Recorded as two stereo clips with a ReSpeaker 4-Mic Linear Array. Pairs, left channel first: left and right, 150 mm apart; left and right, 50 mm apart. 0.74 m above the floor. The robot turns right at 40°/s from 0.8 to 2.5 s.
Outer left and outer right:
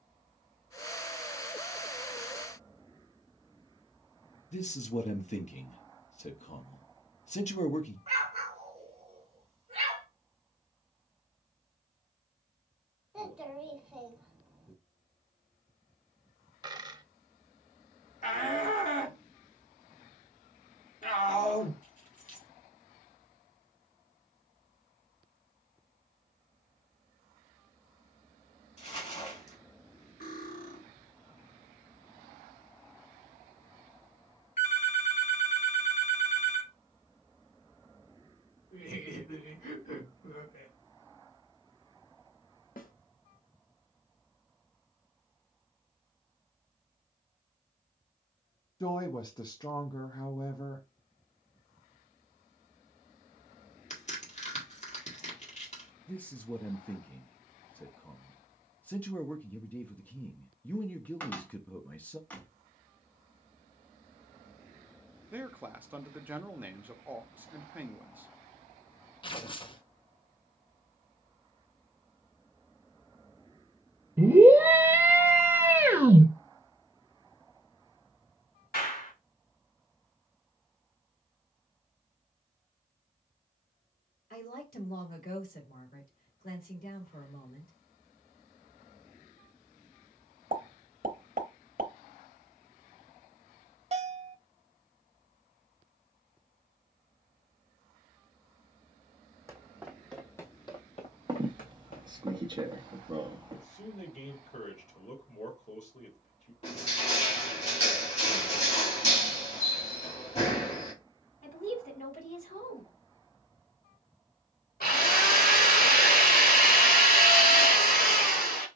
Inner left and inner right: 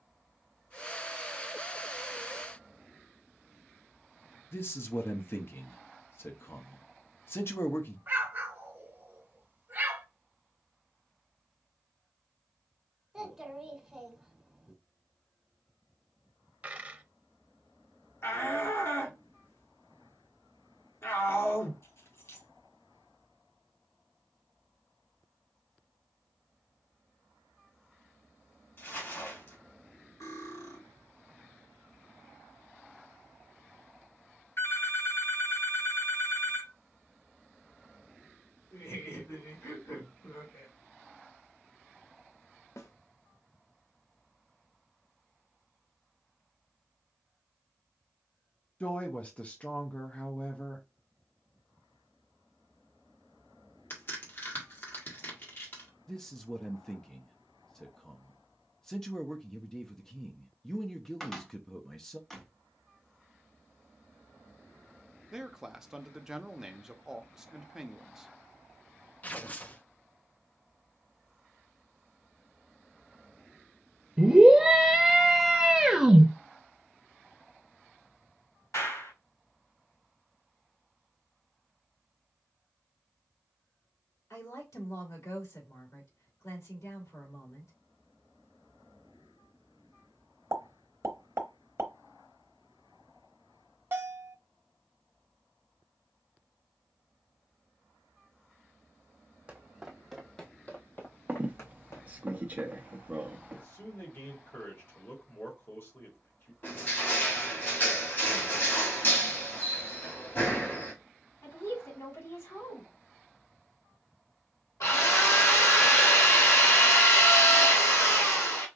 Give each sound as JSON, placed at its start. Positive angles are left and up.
{"t": 4.5, "sound": "a man speaking", "side_deg": 50, "distance_m": 0.8}
{"t": 8.1, "sound": "an explosion", "side_deg": -45, "distance_m": 0.9}
{"t": 13.1, "sound": "a child speaking", "side_deg": -5, "distance_m": 1.5}
{"t": 16.6, "sound": "a dropped coin", "side_deg": -25, "distance_m": 0.5}
{"t": 18.2, "sound": "a shout", "side_deg": 55, "distance_m": 1.7}
{"t": 21.8, "sound": "keys jangling", "side_deg": 60, "distance_m": 3.5}
{"t": 28.8, "sound": "crumpling", "side_deg": 45, "distance_m": 1.8}
{"t": 30.2, "sound": "cutlery clinking", "side_deg": 85, "distance_m": 3.5}
{"t": 34.6, "sound": "a phone ringing", "side_deg": 60, "distance_m": 2.0}
{"t": 38.7, "sound": "laughter", "side_deg": 70, "distance_m": 3.0}
{"t": 42.8, "sound": "a snare drum", "side_deg": 65, "distance_m": 0.7}
{"t": 48.8, "sound": "a woman speaking", "side_deg": 25, "distance_m": 0.7}
{"t": 53.9, "sound": "a crack", "side_deg": 50, "distance_m": 1.6}
{"t": 56.1, "sound": "a man speaking", "side_deg": 10, "distance_m": 0.5}
{"t": 61.2, "sound": "a cupboard door", "side_deg": 10, "distance_m": 1.0}
{"t": 65.3, "sound": "a man speaking", "side_deg": -10, "distance_m": 0.7}
{"t": 69.2, "sound": "tearing paper", "side_deg": 30, "distance_m": 0.5}
{"t": 74.2, "sound": "a scream", "side_deg": -15, "distance_m": 0.9}
{"t": 78.7, "sound": "a clap", "side_deg": 85, "distance_m": 3.0}
{"t": 84.3, "sound": "a woman speaking", "side_deg": 75, "distance_m": 2.5}
{"t": 90.5, "sound": "a pop", "side_deg": -60, "distance_m": 0.8}
{"t": 93.9, "sound": "a bell", "side_deg": -45, "distance_m": 0.9}
{"t": 99.5, "sound": "footsteps", "side_deg": -20, "distance_m": 1.6}
{"t": 101.3, "sound": "a squeak", "side_deg": -30, "distance_m": 0.7}
{"t": 103.5, "sound": "a man speaking", "side_deg": 50, "distance_m": 1.9}
{"t": 106.6, "sound": "crushing", "side_deg": 40, "distance_m": 2.0}
{"t": 111.4, "sound": "a woman speaking", "side_deg": 60, "distance_m": 3.0}
{"t": 114.8, "sound": "a drill", "side_deg": 75, "distance_m": 2.5}